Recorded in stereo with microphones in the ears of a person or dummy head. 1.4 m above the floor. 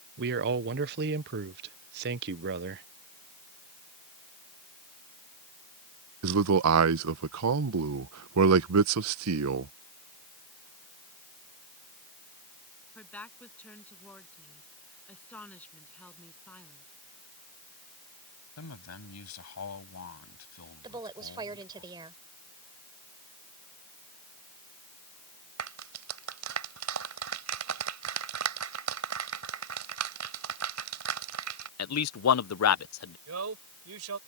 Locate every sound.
0.2 s a man speaking: 55° right (ahead or behind)
6.2 s a man speaking: 80° right
12.9 s a woman speaking: 10° left (ahead or behind)
18.6 s a man speaking: 85° left
20.8 s a woman speaking: 25° right (ahead or behind)
25.6 s a clap: 80° right
31.8 s a man speaking: 85° left
33.3 s a man speaking: 80° right